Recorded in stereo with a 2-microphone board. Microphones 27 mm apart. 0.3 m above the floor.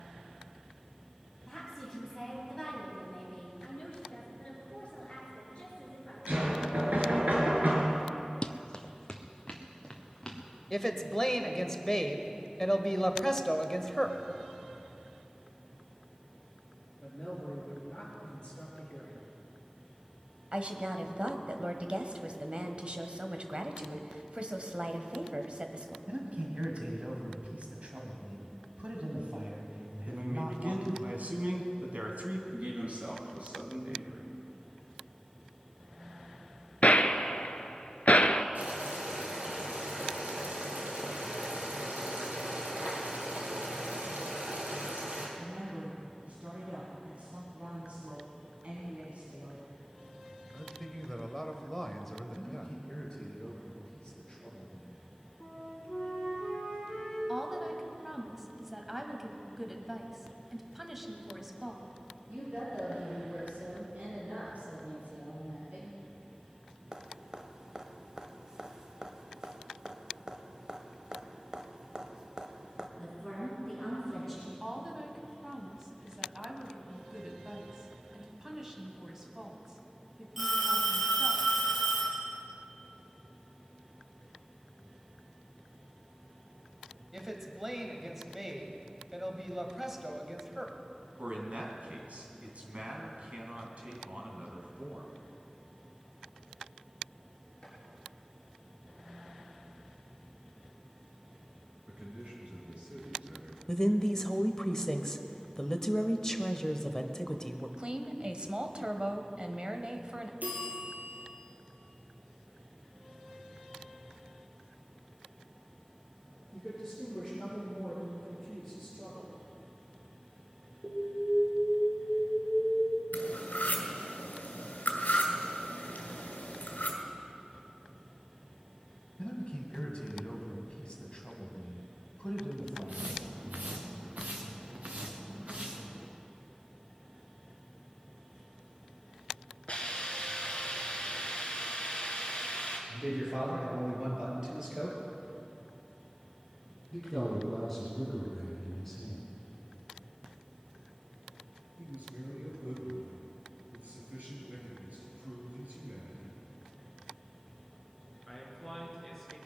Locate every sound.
1.5 s a woman speaking: centre (ahead or behind), 2.5 m
3.6 s a woman speaking: 35° left (ahead or behind), 5 m
6.3 s knocking: 75° right (ahead or behind), 2.5 m
8.4 s running footsteps: 40° left (ahead or behind), 0.6 m; by 10.4 s 20° left (ahead or behind), 3 m
10.7 s a woman speaking: 20° left (ahead or behind), 1.0 m
17.0 s a man speaking: 35° left (ahead or behind), 5 m
20.5 s a woman speaking: 45° right (ahead or behind), 1.3 m
26.1 s a man speaking: 55° right (ahead or behind), 2.0 m
30.1 s a man speaking: 65° right (ahead or behind), 2 m
32.5 s a man speaking: 55° right (ahead or behind), 4 m
36.8 s a gunshot: 65° left (ahead or behind), 0.6 m
38.5 s boiling: 75° right (ahead or behind), 3 m
45.4 s a woman speaking: 55° right (ahead or behind), 2 m
50.5 s a man speaking: 10° left (ahead or behind), 0.9 m
52.4 s a man speaking: 25° left (ahead or behind), 4.5 m
55.4 s a flute: 35° left (ahead or behind), 4.5 m
57.3 s a woman speaking: 10° right (ahead or behind), 1.5 m
62.3 s a woman speaking: 60° right (ahead or behind), 5.5 m
66.9 s dripping: 30° right (ahead or behind), 1.0 m
73.0 s a woman speaking: 5° left (ahead or behind), 4.5 m
74.6 s a woman speaking: 20° right (ahead or behind), 2.5 m
80.4 s a phone ringing: 15° right (ahead or behind), 5.5 m
87.1 s a woman speaking: 15° right (ahead or behind), 1.4 m
91.2 s a man speaking: 60° right (ahead or behind), 3 m
97.6 s chopping: 30° left (ahead or behind), 6 m
101.9 s a man speaking: 50° right (ahead or behind), 3.5 m
103.7 s a woman speaking: 20° left (ahead or behind), 0.9 m
107.8 s a woman speaking: 40° right (ahead or behind), 1.2 m
110.4 s a bell: 75° right (ahead or behind), 3.5 m
116.5 s a woman speaking: 5° right (ahead or behind), 5 m
120.8 s an alarm: 5° left (ahead or behind), 3.5 m
123.1 s cutlery clinking: 75° left (ahead or behind), 2 m
129.2 s a man speaking: 35° left (ahead or behind), 2.5 m
132.7 s footsteps: 70° right (ahead or behind), 1.9 m; by 136.1 s 45° right (ahead or behind), 3.5 m
139.7 s a hiss: 45° left (ahead or behind), 2 m
142.9 s a man speaking: 25° right (ahead or behind), 5 m
146.9 s a man speaking: 10° left (ahead or behind), 3 m
151.8 s a man speaking: 75° right (ahead or behind), 6.5 m
158.3 s a man speaking: centre (ahead or behind), 4.5 m